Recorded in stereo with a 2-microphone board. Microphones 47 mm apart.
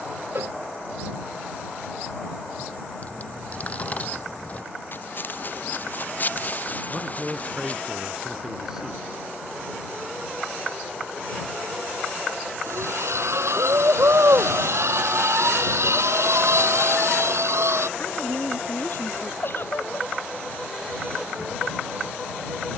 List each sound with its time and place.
0.3 s a cowbell: 55° right (ahead or behind)
3.0 s a dropped coin: 30° left (ahead or behind)
4.9 s footsteps: 45° left (ahead or behind); by 7.9 s 30° left (ahead or behind)
6.9 s a man speaking: 10° right (ahead or behind)
12.7 s a splash: 75° right (ahead or behind)
18.0 s a woman speaking: 50° left (ahead or behind)
19.4 s a giggle: 50° left (ahead or behind)